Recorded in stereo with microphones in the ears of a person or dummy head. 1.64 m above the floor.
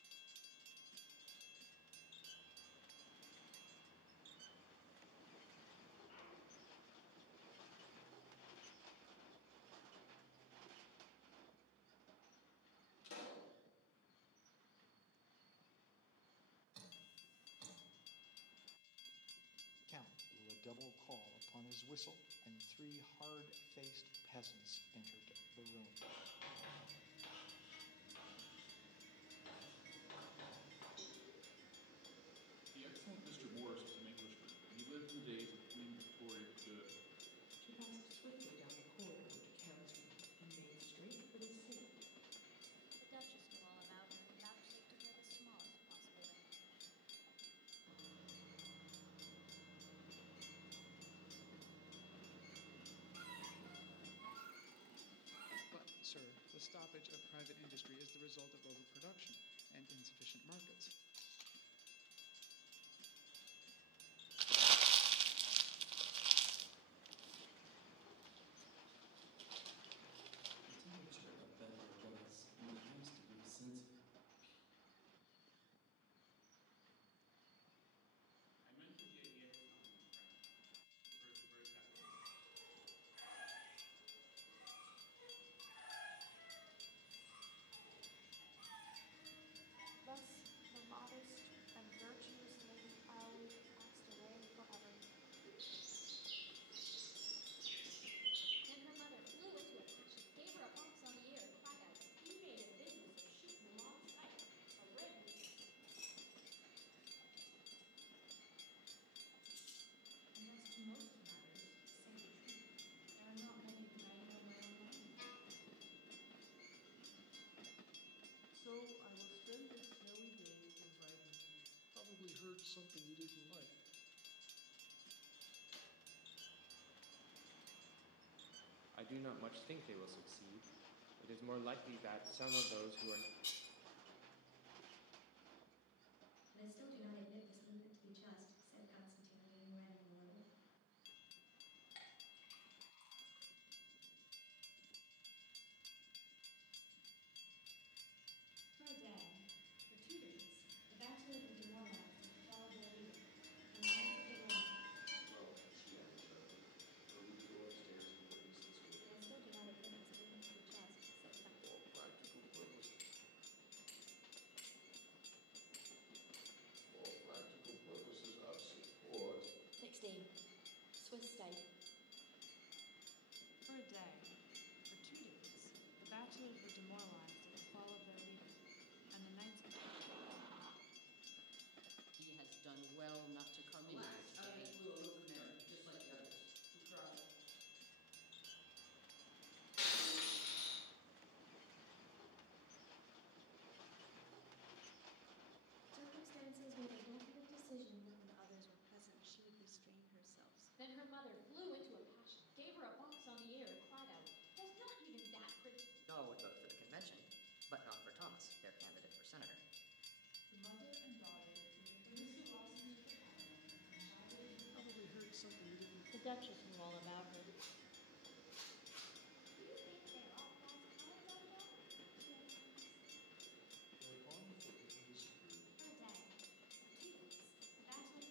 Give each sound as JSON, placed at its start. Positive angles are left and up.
{"t": 6.1, "sound": "a clunk", "side_deg": 45, "distance_m": 5.5}
{"t": 13.0, "sound": "a pop", "side_deg": 70, "distance_m": 3.0}
{"t": 16.7, "sound": "dripping", "side_deg": -60, "distance_m": 3.0}
{"t": 19.9, "sound": "a man speaking", "side_deg": 20, "distance_m": 0.5}
{"t": 26.0, "sound": "writing", "side_deg": 50, "distance_m": 5.5}
{"t": 31.0, "sound": "a cowbell", "side_deg": 5, "distance_m": 6.0}
{"t": 32.7, "sound": "a man speaking", "side_deg": -35, "distance_m": 1.9}
{"t": 37.6, "sound": "a woman speaking", "side_deg": 45, "distance_m": 1.7}
{"t": 43.0, "sound": "a woman speaking", "side_deg": -70, "distance_m": 1.1}
{"t": 47.9, "sound": "a microwave", "side_deg": -65, "distance_m": 1.3}
{"t": 53.1, "sound": "a squeak", "side_deg": -50, "distance_m": 1.2}
{"t": 55.7, "sound": "a man speaking", "side_deg": 55, "distance_m": 0.5}
{"t": 61.1, "sound": "tape being pulled", "side_deg": 40, "distance_m": 0.8}
{"t": 64.4, "sound": "crumpling", "side_deg": -30, "distance_m": 0.6}
{"t": 70.7, "sound": "a man speaking", "side_deg": -50, "distance_m": 2.5}
{"t": 74.4, "sound": "whispering", "side_deg": 55, "distance_m": 1.0}
{"t": 78.7, "sound": "a man speaking", "side_deg": 60, "distance_m": 4.5}
{"t": 81.9, "sound": "a squeak", "side_deg": 85, "distance_m": 5.0}
{"t": 88.6, "sound": "a squeak", "side_deg": -60, "distance_m": 2.5}
{"t": 90.0, "sound": "a woman speaking", "side_deg": -10, "distance_m": 1.4}
{"t": 95.6, "sound": "a bird", "side_deg": -25, "distance_m": 4.5}
{"t": 98.7, "sound": "a woman speaking", "side_deg": -50, "distance_m": 3.0}
{"t": 102.2, "sound": "a woman speaking", "side_deg": -40, "distance_m": 2.5}
{"t": 105.4, "sound": "cutlery clinking", "side_deg": 40, "distance_m": 3.0}
{"t": 110.4, "sound": "a woman speaking", "side_deg": -60, "distance_m": 2.5}
{"t": 115.2, "sound": "a violin", "side_deg": 45, "distance_m": 1.6}
{"t": 118.5, "sound": "a woman speaking", "side_deg": 70, "distance_m": 0.9}
{"t": 122.0, "sound": "a man speaking", "side_deg": 5, "distance_m": 1.0}
{"t": 125.7, "sound": "a drawer", "side_deg": 40, "distance_m": 2.5}
{"t": 128.9, "sound": "a man speaking", "side_deg": -45, "distance_m": 0.5}
{"t": 132.2, "sound": "dishes clattering", "side_deg": 15, "distance_m": 1.7}
{"t": 136.5, "sound": "a woman speaking", "side_deg": 65, "distance_m": 7.0}
{"t": 141.9, "sound": "a clink", "side_deg": 65, "distance_m": 3.0}
{"t": 148.8, "sound": "a woman speaking", "side_deg": -40, "distance_m": 5.5}
{"t": 153.8, "sound": "a chime", "side_deg": 60, "distance_m": 3.5}
{"t": 155.3, "sound": "a man speaking", "side_deg": 30, "distance_m": 5.0}
{"t": 159.1, "sound": "a woman speaking", "side_deg": -25, "distance_m": 1.0}
{"t": 161.6, "sound": "a man speaking", "side_deg": -50, "distance_m": 1.2}
{"t": 163.0, "sound": "hammering", "side_deg": 75, "distance_m": 3.5}
{"t": 166.9, "sound": "a man speaking", "side_deg": -5, "distance_m": 6.0}
{"t": 169.8, "sound": "a woman speaking", "side_deg": -20, "distance_m": 1.0}
{"t": 173.7, "sound": "a woman speaking", "side_deg": 70, "distance_m": 0.6}
{"t": 179.7, "sound": "an explosion", "side_deg": -25, "distance_m": 1.1}
{"t": 182.2, "sound": "a woman speaking", "side_deg": -70, "distance_m": 0.8}
{"t": 183.8, "sound": "a man speaking", "side_deg": 75, "distance_m": 2.5}
{"t": 189.8, "sound": "breaking glass", "side_deg": 65, "distance_m": 4.0}
{"t": 195.9, "sound": "a woman speaking", "side_deg": -15, "distance_m": 3.0}
{"t": 198.2, "sound": "a woman speaking", "side_deg": -60, "distance_m": 1.0}
{"t": 200.8, "sound": "a woman speaking", "side_deg": 15, "distance_m": 3.5}
{"t": 206.1, "sound": "a man speaking", "side_deg": -85, "distance_m": 1.0}
{"t": 210.5, "sound": "a woman speaking", "side_deg": 90, "distance_m": 3.0}
{"t": 212.1, "sound": "a woman speaking", "side_deg": 85, "distance_m": 4.5}
{"t": 214.7, "sound": "a man speaking", "side_deg": 85, "distance_m": 0.5}
{"t": 216.1, "sound": "a woman speaking", "side_deg": 35, "distance_m": 0.6}
{"t": 217.6, "sound": "a zipper", "side_deg": 15, "distance_m": 4.5}
{"t": 219.6, "sound": "a woman speaking", "side_deg": 20, "distance_m": 3.0}
{"t": 224.0, "sound": "a man speaking", "side_deg": 25, "distance_m": 1.5}
{"t": 225.8, "sound": "a woman speaking", "side_deg": 80, "distance_m": 2.5}